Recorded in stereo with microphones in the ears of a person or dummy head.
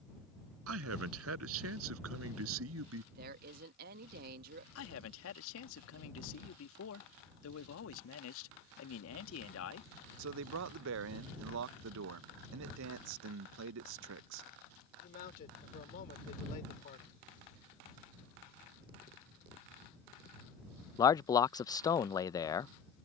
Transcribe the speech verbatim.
I haven't had a chance of coming to see you before. There isn't any danger. I haven't had a chance of coming to see you before, though we've always managed. I mean, Auntie and I. So they brought the bear in and locked the door, and it danced and played its tricks. He mounted, and for a moment they delayed the party. Large blocks of stone lay there.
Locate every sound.
0.7 s a man speaking: 85° right; by 3.0 s 80° right
3.1 s a woman speaking: 55° right (ahead or behind)
4.8 s a man speaking: 75° left (ahead or behind)
10.2 s a man speaking: 70° right (ahead or behind)
15.0 s a man speaking: 45° left (ahead or behind)
21.0 s a man speaking: 25° left (ahead or behind)